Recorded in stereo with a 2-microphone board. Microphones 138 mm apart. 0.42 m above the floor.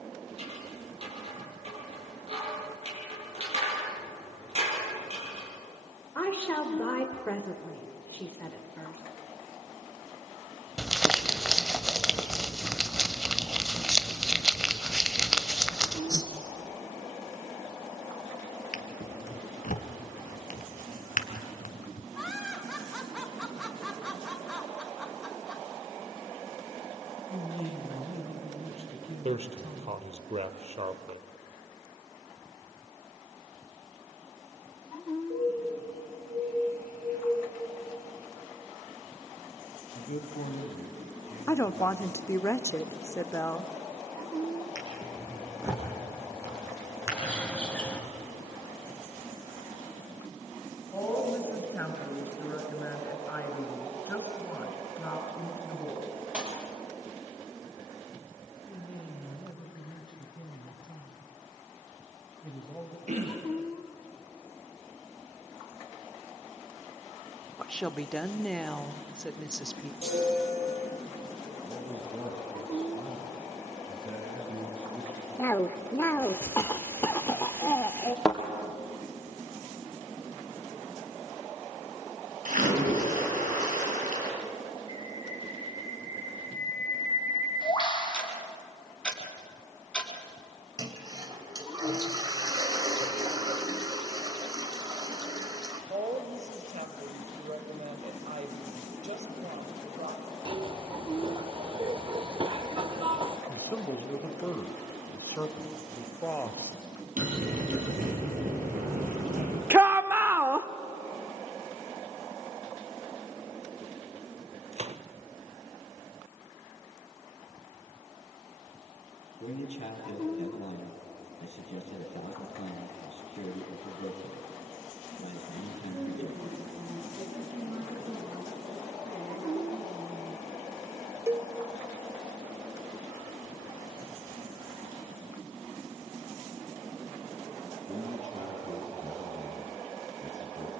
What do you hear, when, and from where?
0.4 s scissors: 50° right (ahead or behind), 7 m
6.2 s a woman speaking: 15° left (ahead or behind), 1.7 m
10.8 s crumpling: centre (ahead or behind), 1.1 m
16.1 s a whoosh: 30° right (ahead or behind), 2.0 m
18.7 s a drawer: 80° left, 1.2 m
22.1 s laughter: 5° right (ahead or behind), 4 m
27.3 s a man speaking: 45° right (ahead or behind), 3 m
29.2 s a man speaking: 50° right (ahead or behind), 1.2 m
35.3 s a bird: 80° right, 8 m
40.0 s a man speaking: 70° left (ahead or behind), 2.5 m
41.5 s a woman speaking: 20° left (ahead or behind), 0.8 m
44.8 s a drawer: 20° right (ahead or behind), 5 m
47.1 s a bird: 10° left (ahead or behind), 1.8 m
50.9 s a woman speaking: 10° left (ahead or behind), 4 m
56.3 s a pop: 10° right (ahead or behind), 6 m
58.7 s a man speaking: 10° left (ahead or behind), 2.5 m
63.1 s throat clearing: 60° right (ahead or behind), 4.5 m
67.6 s a woman speaking: 5° left (ahead or behind), 0.7 m
70.0 s a chime: 50° right (ahead or behind), 10 m
71.6 s a man speaking: 40° right (ahead or behind), 6.5 m
75.4 s a cough: 15° left (ahead or behind), 0.8 m
78.2 s a thud: 5° left (ahead or behind), 3 m
82.5 s a splash: 70° right (ahead or behind), 6 m
84.9 s a bird: 30° left (ahead or behind), 3 m
88.1 s ticking: 5° left (ahead or behind), 3 m
90.8 s a toilet flushing: 30° right (ahead or behind), 2.5 m
95.9 s a woman speaking: 55° right (ahead or behind), 1.9 m
100.5 s a zipper: 40° right (ahead or behind), 1.0 m
103.5 s a man speaking: 15° left (ahead or behind), 1.6 m
107.2 s a bell: 80° right, 6 m
109.7 s a shout: 15° right (ahead or behind), 0.8 m
114.7 s a gunshot: 55° right (ahead or behind), 0.9 m
119.4 s a man speaking: 50° left (ahead or behind), 4 m
125.9 s a woman speaking: 30° right (ahead or behind), 5.5 m
131.3 s a cowbell: 20° right (ahead or behind), 1.4 m
137.9 s a man speaking: 55° right (ahead or behind), 3.5 m